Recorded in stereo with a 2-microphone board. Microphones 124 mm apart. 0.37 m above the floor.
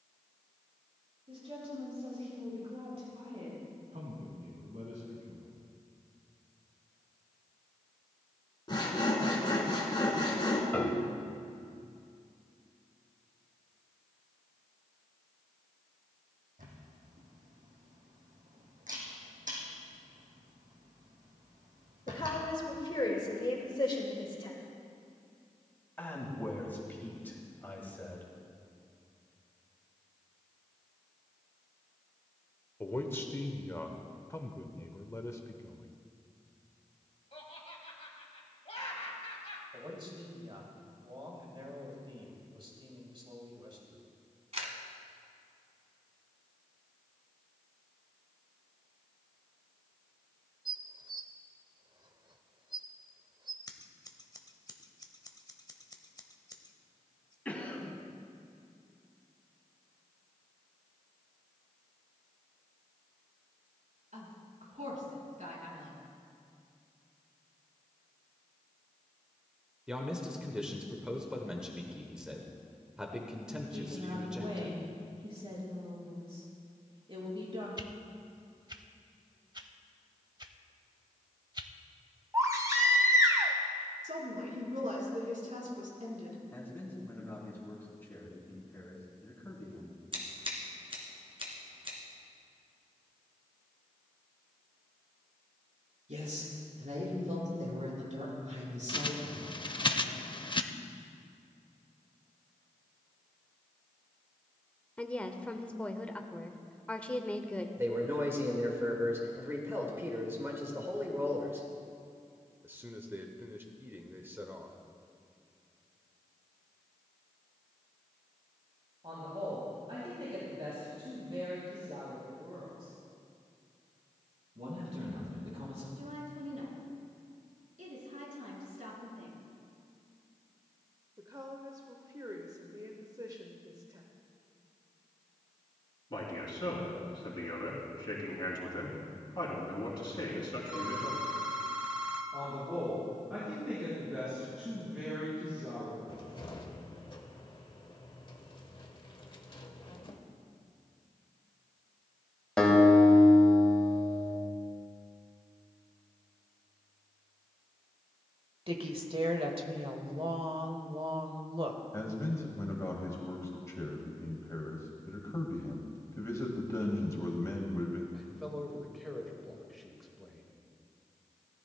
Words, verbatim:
This gentleman says he will be glad to buy it. Come, good neighbor, let us speak to him. The colonists were furious at the imposition of this tariff. And where's Pete? I said. A white steam yacht. Come, good neighbor, let us be going. A white steam yacht, long and narrow of beam, was steaming slowly westward. Of course it's Sky Island. The armistice conditions proposed by the Mensheviki, he said, had been contemptuously Leaving out rejected. Of the way, he said in a low voice. It will be dark. Suddenly, he realized that his task was ended. As Vincent went about his works of charity in Paris, it occurred to him. Yes, and I even felt that they were in the dark behind his cell phone. And yet, from his boyhood upward, Archie had made good. They were noisy in their fervors and repelled Peter as much as the Holy Rollers. As soon as they had finished eating, they set off. On the whole, I think they get the best of two very desirable worlds. One after another, the commissar... July twenty-ninth. It is high time to stop and think. The colonists were furious at the imposition of this tariff. My dear sir, said the other, shaking hands with him, I don't know what to say to such good advice. On the whole, I think they get the best of two very desirable. Dickie stared at me a long, long look. As Vincent went about his works of charity in Paris, it occurred to him to visit the dungeons where the men who had been... Fell over the carriage block, she explained.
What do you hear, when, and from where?
1.3 s a woman speaking: 50° right (ahead or behind), 4 m
3.9 s a man speaking: 65° right (ahead or behind), 2.5 m
8.7 s sawing: 35° left (ahead or behind), 2.0 m
10.7 s a piano: 15° left (ahead or behind), 1.3 m
16.6 s a camera shutter: 85° right, 2.5 m
22.1 s a woman speaking: 40° left (ahead or behind), 1.8 m
26.0 s a man speaking: 15° left (ahead or behind), 2.5 m
32.8 s a man speaking: 20° left (ahead or behind), 1.0 m
34.3 s a man speaking: 20° left (ahead or behind), 0.8 m
37.3 s laughter: 55° left (ahead or behind), 2.0 m
39.7 s a man speaking: 40° right (ahead or behind), 2.5 m
44.5 s a camera shutter: 55° right (ahead or behind), 1.2 m
50.6 s dishes clattering: 35° right (ahead or behind), 0.6 m
53.7 s scissors: 30° left (ahead or behind), 0.8 m
57.5 s a cough: 10° left (ahead or behind), 2.5 m
64.1 s a woman speaking: 70° right (ahead or behind), 4 m
69.9 s a man speaking: 5° right (ahead or behind), 1.0 m
73.7 s a woman speaking: 50° right (ahead or behind), 5 m
77.8 s a whoosh: 35° right (ahead or behind), 0.6 m
82.3 s a baby crying: 25° right (ahead or behind), 1.3 m
84.0 s a woman speaking: 75° right (ahead or behind), 4 m
86.5 s a man speaking: 15° left (ahead or behind), 3.5 m
90.1 s scissors: 45° right (ahead or behind), 1.9 m
96.1 s a man speaking: 65° right (ahead or behind), 5 m
98.9 s a bird: 40° left (ahead or behind), 0.5 m
105.0 s a woman speaking: 10° left (ahead or behind), 0.8 m
107.8 s a man speaking: 20° right (ahead or behind), 1.5 m
112.6 s a man speaking: 15° right (ahead or behind), 0.9 m
119.0 s a man speaking: 45° right (ahead or behind), 2.5 m
124.5 s a man speaking: 55° right (ahead or behind), 3 m
126.0 s a woman speaking: 75° right (ahead or behind), 4 m
131.2 s a woman speaking: 30° right (ahead or behind), 0.9 m
136.1 s a man speaking: 35° left (ahead or behind), 3.5 m
140.7 s a phone ringing: 10° right (ahead or behind), 1.1 m
142.3 s a man speaking: 10° right (ahead or behind), 4.5 m
146.1 s a cupboard door: 40° left (ahead or behind), 1.0 m
152.6 s a guitar: 10° left (ahead or behind), 2.5 m
158.7 s a woman speaking: 45° right (ahead or behind), 1.3 m
161.9 s a man speaking: 25° left (ahead or behind), 1.9 m
168.1 s a man speaking: centre (ahead or behind), 1.8 m